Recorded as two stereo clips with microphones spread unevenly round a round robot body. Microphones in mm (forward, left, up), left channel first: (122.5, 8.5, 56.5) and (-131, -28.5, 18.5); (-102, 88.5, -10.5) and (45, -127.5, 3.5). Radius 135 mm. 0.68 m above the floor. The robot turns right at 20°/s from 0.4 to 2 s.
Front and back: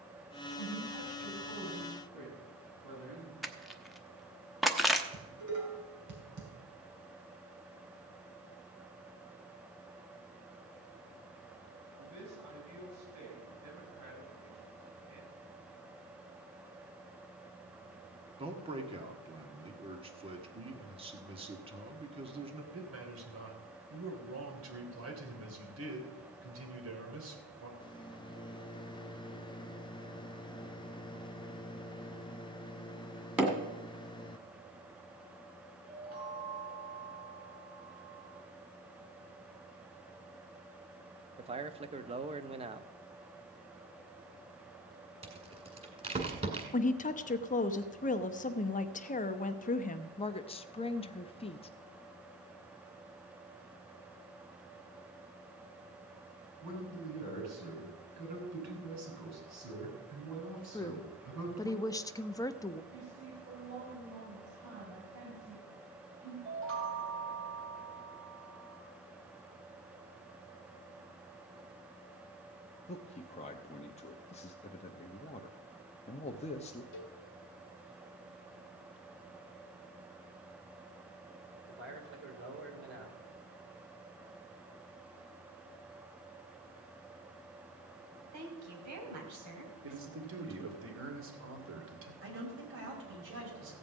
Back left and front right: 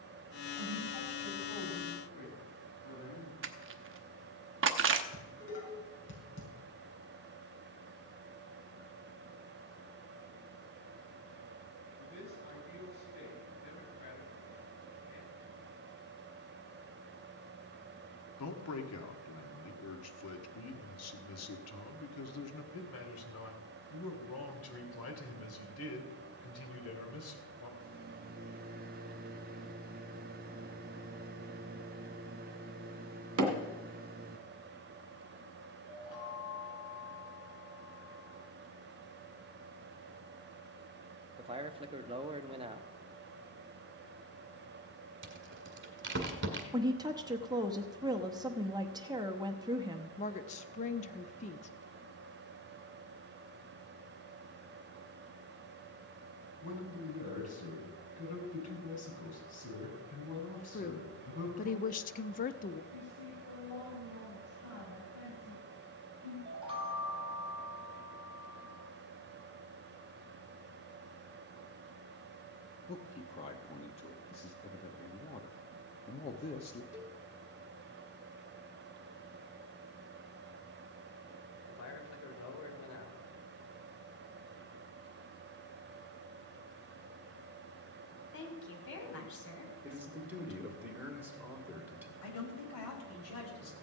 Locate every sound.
0.6 s a woman speaking: 135° left, 5 m; by 2.0 s 165° left, 5 m
2.1 s a man speaking: 175° left, 6.5 m
3.4 s crushing: 90° right, 0.9 m
5.1 s dishes clattering: 170° left, 4.5 m
12.0 s a man speaking: 175° left, 6.5 m
18.4 s a man speaking: 130° left, 1.5 m
22.7 s a man speaking: 155° left, 3 m
27.8 s a microwave: 65° right, 0.5 m
33.4 s hammering: 90° right, 1.9 m
35.9 s a chime: 130° left, 4.5 m
41.4 s a man speaking: 120° right, 0.8 m
45.2 s a rattle: 100° right, 1.7 m
46.7 s a woman speaking: straight ahead, 0.7 m
50.2 s a woman speaking: 75° left, 0.7 m
56.6 s a man speaking: 175° right, 6.5 m
60.7 s a woman speaking: 90° left, 0.5 m
62.9 s a woman speaking: 155° left, 5 m
66.5 s a chime: 130° right, 3.5 m
72.9 s a man speaking: 70° left, 0.7 m
76.9 s a cowbell: 30° left, 1.4 m
81.7 s a man speaking: 145° left, 3 m
88.3 s a woman speaking: 170° left, 4 m
89.8 s a man speaking: 140° right, 2.5 m
92.2 s a man speaking: 150° left, 4.5 m